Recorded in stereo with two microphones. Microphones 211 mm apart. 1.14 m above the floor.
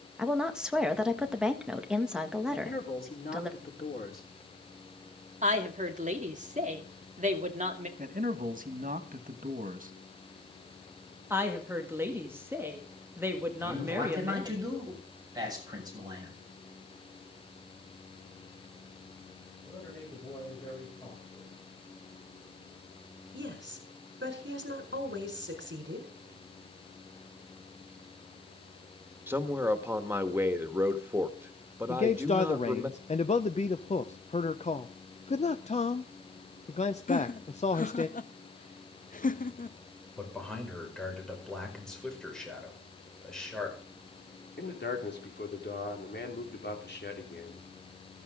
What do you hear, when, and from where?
0.2 s a woman speaking: 5° right (ahead or behind), 1.7 m
2.5 s a man speaking: 45° left (ahead or behind), 3.5 m
5.4 s a woman speaking: 35° right (ahead or behind), 2 m
8.0 s a man speaking: 40° right (ahead or behind), 1.5 m
11.3 s a woman speaking: 10° right (ahead or behind), 1.8 m
13.6 s a man speaking: 20° right (ahead or behind), 8 m
19.6 s a man speaking: 15° left (ahead or behind), 6.5 m
23.3 s a woman speaking: 60° right (ahead or behind), 5 m
29.3 s a man speaking: 10° right (ahead or behind), 1.6 m
31.9 s a man speaking: 30° left (ahead or behind), 0.6 m
37.1 s laughter: 40° left (ahead or behind), 0.7 m
40.2 s a man speaking: 5° left (ahead or behind), 5.5 m
44.6 s a man speaking: 55° left (ahead or behind), 3 m